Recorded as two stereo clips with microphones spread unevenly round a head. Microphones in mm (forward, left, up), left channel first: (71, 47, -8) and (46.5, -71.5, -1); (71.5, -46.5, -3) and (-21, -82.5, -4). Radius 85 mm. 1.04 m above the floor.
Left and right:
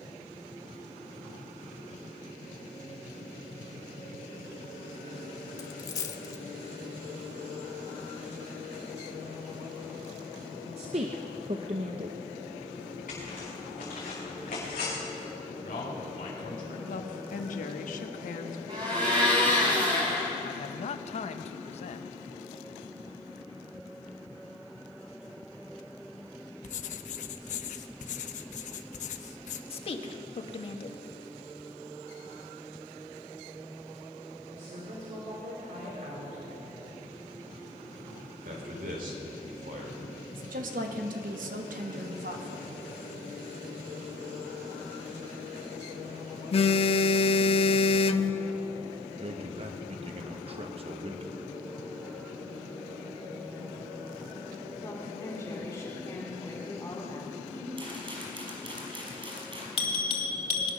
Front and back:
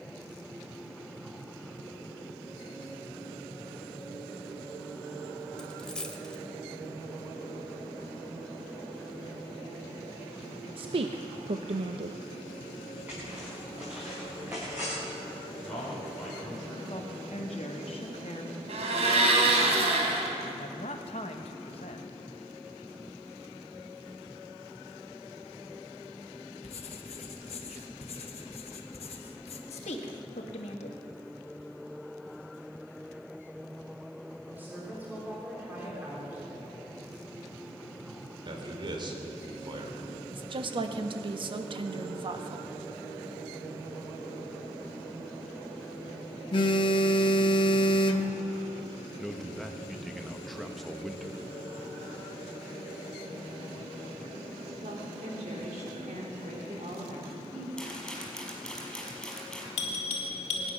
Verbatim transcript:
Speak, Pope demanded. Love and Jerry shook hands. Not time to present. Speak, Pope demanded. Servants will walk their time out. After this, it's just like him to be so tender and thoughtful. Don't do that meeting in our traps all winter. Love and Jerry shook hands quickly all around.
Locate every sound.
5.6 s a dropped coin: 95° left, 0.8 m
10.8 s a woman speaking: 150° right, 0.6 m
13.1 s footsteps: 120° left, 6.5 m
15.5 s a man speaking: 110° left, 3.5 m
16.9 s a woman speaking: 80° left, 1.2 m
18.7 s a blender: 165° right, 2.5 m
20.4 s a man speaking: 60° left, 0.9 m
26.6 s writing: 65° left, 0.7 m
29.7 s a woman speaking: 45° left, 1.5 m
34.5 s a woman speaking: 90° right, 3.5 m
38.5 s a man speaking: 125° right, 3 m
40.3 s a woman speaking: 130° right, 1.3 m
46.5 s a phone buzzing: 55° left, 0.7 m
49.2 s a man speaking: 70° right, 1.2 m
54.8 s a woman speaking: 155° left, 2.5 m
57.8 s a rattle: 65° right, 5 m
59.8 s a bell: 50° left, 2 m